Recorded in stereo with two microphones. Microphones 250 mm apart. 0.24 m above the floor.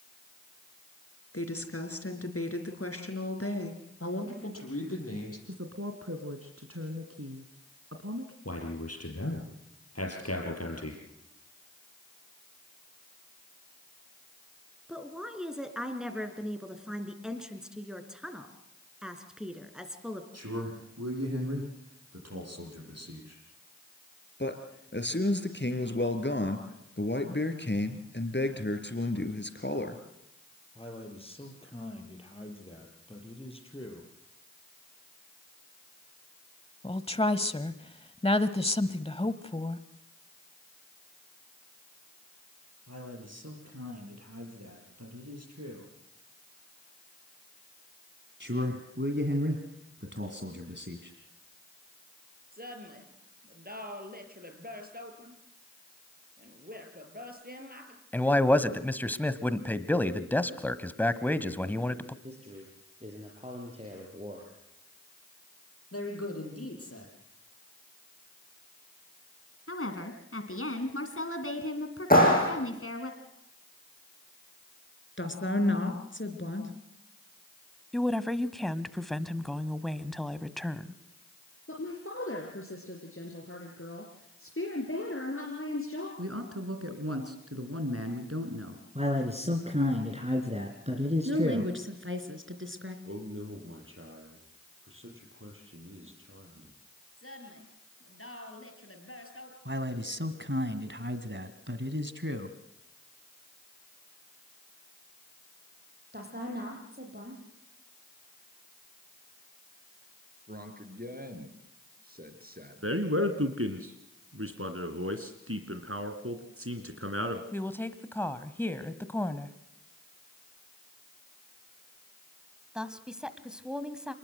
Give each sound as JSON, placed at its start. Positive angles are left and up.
{"t": 1.3, "sound": "a woman speaking", "side_deg": 65, "distance_m": 4.5}
{"t": 4.0, "sound": "a man speaking", "side_deg": 60, "distance_m": 8.0}
{"t": 5.5, "sound": "a woman speaking", "side_deg": -60, "distance_m": 2.0}
{"t": 8.4, "sound": "a man speaking", "side_deg": 70, "distance_m": 5.5}
{"t": 14.9, "sound": "a woman speaking", "side_deg": 0, "distance_m": 3.5}
{"t": 20.3, "sound": "a man speaking", "side_deg": -75, "distance_m": 9.5}
{"t": 24.4, "sound": "a man speaking", "side_deg": 45, "distance_m": 3.5}
{"t": 30.8, "sound": "a man speaking", "side_deg": 20, "distance_m": 5.5}
{"t": 36.8, "sound": "a woman speaking", "side_deg": 20, "distance_m": 1.0}
{"t": 42.9, "sound": "a man speaking", "side_deg": -75, "distance_m": 7.5}
{"t": 48.4, "sound": "a man speaking", "side_deg": -45, "distance_m": 2.5}
{"t": 52.5, "sound": "a woman speaking", "side_deg": -35, "distance_m": 5.5}
{"t": 58.1, "sound": "a man speaking", "side_deg": 5, "distance_m": 1.3}
{"t": 62.2, "sound": "a man speaking", "side_deg": -25, "distance_m": 4.5}
{"t": 65.9, "sound": "a man speaking", "side_deg": 60, "distance_m": 7.0}
{"t": 69.7, "sound": "a woman speaking", "side_deg": 60, "distance_m": 2.5}
{"t": 72.1, "sound": "a clap", "side_deg": 35, "distance_m": 8.0}
{"t": 75.2, "sound": "a woman speaking", "side_deg": 50, "distance_m": 3.5}
{"t": 77.9, "sound": "a woman speaking", "side_deg": 0, "distance_m": 1.1}
{"t": 81.7, "sound": "a woman speaking", "side_deg": 55, "distance_m": 4.0}
{"t": 86.2, "sound": "a man speaking", "side_deg": -65, "distance_m": 3.5}
{"t": 89.0, "sound": "a man speaking", "side_deg": -25, "distance_m": 2.5}
{"t": 91.2, "sound": "a woman speaking", "side_deg": -50, "distance_m": 3.0}
{"t": 93.0, "sound": "a man speaking", "side_deg": -55, "distance_m": 6.5}
{"t": 97.2, "sound": "a woman speaking", "side_deg": 60, "distance_m": 5.5}
{"t": 99.7, "sound": "a man speaking", "side_deg": -50, "distance_m": 1.5}
{"t": 106.1, "sound": "a woman speaking", "side_deg": -40, "distance_m": 8.5}
{"t": 110.5, "sound": "a man speaking", "side_deg": -35, "distance_m": 4.0}
{"t": 112.8, "sound": "a man speaking", "side_deg": -60, "distance_m": 2.0}
{"t": 117.5, "sound": "a woman speaking", "side_deg": 10, "distance_m": 1.2}
{"t": 122.8, "sound": "a woman speaking", "side_deg": -5, "distance_m": 1.7}